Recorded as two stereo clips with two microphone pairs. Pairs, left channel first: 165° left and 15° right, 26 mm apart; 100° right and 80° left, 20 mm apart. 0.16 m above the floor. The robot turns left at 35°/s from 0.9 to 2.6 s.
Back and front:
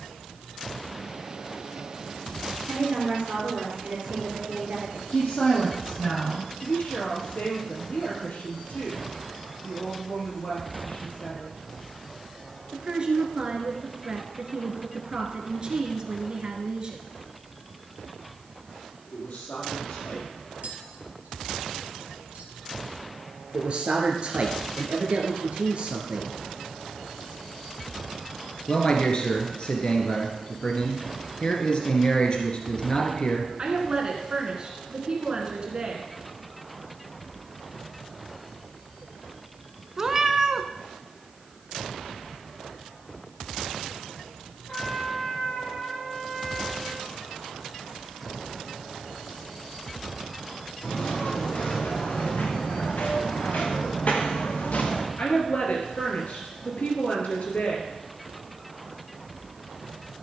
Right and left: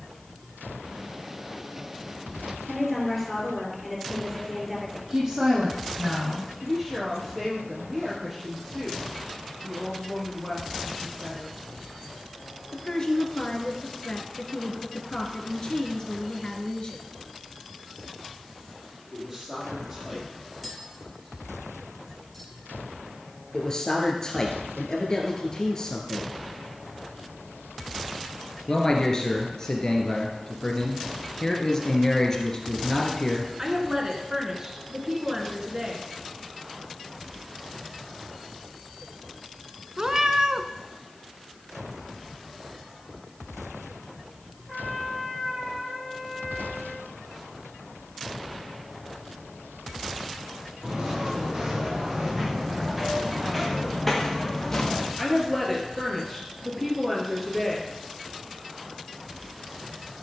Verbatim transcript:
Henry Dunbar saw the look, and it seemed as if he endeavored to keep silent now. To be sure, I'll stay with them. We are Christians too. The old woman wept and she said, the Persian replied with respect that he would put the prophet in chains when he had leisure. It was soldered tight. It was soldered tight and evidently contained something. Well, my dear sir, said Danglars to Ferdinand, here is a marriage which does not appear. I have let it furnished. The people enter today. I have let it furnished. The people enter today.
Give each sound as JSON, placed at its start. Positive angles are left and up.
{"t": 2.7, "sound": "a woman speaking", "azimuth_deg": -10, "distance_m": 3.0}
{"t": 5.1, "sound": "a woman speaking", "azimuth_deg": 140, "distance_m": 5.5}
{"t": 6.6, "sound": "a woman speaking", "azimuth_deg": 165, "distance_m": 3.5}
{"t": 12.7, "sound": "a woman speaking", "azimuth_deg": -60, "distance_m": 2.0}
{"t": 19.1, "sound": "a man speaking", "azimuth_deg": 155, "distance_m": 5.0}
{"t": 20.6, "sound": "tapping", "azimuth_deg": -15, "distance_m": 4.0}
{"t": 23.5, "sound": "a man speaking", "azimuth_deg": -45, "distance_m": 2.0}
{"t": 28.7, "sound": "a man speaking", "azimuth_deg": -155, "distance_m": 1.9}
{"t": 33.6, "sound": "a woman speaking", "azimuth_deg": 20, "distance_m": 1.9}
{"t": 40.0, "sound": "a cat meowing", "azimuth_deg": 45, "distance_m": 0.8}
{"t": 44.7, "sound": "a trumpet", "azimuth_deg": 120, "distance_m": 6.0}
{"t": 50.8, "sound": "footsteps", "azimuth_deg": 145, "distance_m": 5.5}
{"t": 55.2, "sound": "a woman speaking", "azimuth_deg": 175, "distance_m": 3.0}